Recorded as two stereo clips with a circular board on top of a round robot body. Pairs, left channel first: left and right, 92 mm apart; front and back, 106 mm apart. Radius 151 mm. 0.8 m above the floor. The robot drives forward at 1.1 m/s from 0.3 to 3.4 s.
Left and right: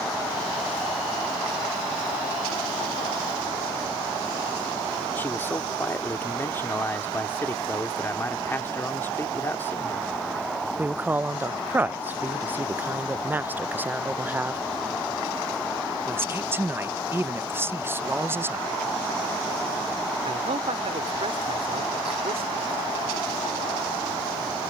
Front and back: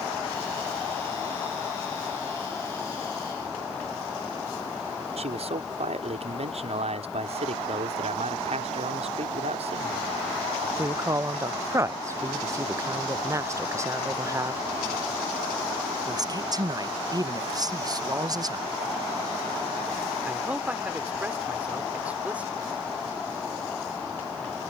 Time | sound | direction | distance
5.2 | a man speaking | 160° left | ?
10.8 | a woman speaking | 140° right | ?
16.1 | a man speaking | 145° right | ?
20.2 | a man speaking | 105° right | ?